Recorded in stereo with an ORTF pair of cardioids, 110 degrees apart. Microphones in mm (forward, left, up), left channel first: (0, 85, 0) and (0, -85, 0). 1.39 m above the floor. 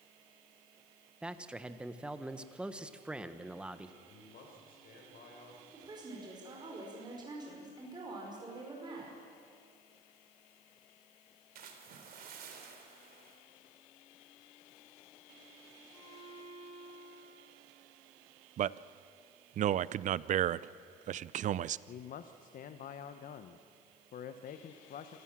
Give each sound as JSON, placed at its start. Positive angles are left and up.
{"t": 1.2, "sound": "a man speaking", "azimuth_deg": -5, "distance_m": 1.2}
{"t": 4.1, "sound": "a man speaking", "azimuth_deg": 60, "distance_m": 6.0}
{"t": 5.7, "sound": "a woman speaking", "azimuth_deg": -25, "distance_m": 5.0}
{"t": 11.6, "sound": "a splash", "azimuth_deg": -60, "distance_m": 3.0}
{"t": 15.9, "sound": "a violin", "azimuth_deg": 25, "distance_m": 5.5}
{"t": 18.6, "sound": "a man speaking", "azimuth_deg": -45, "distance_m": 0.5}
{"t": 21.9, "sound": "a man speaking", "azimuth_deg": 55, "distance_m": 1.0}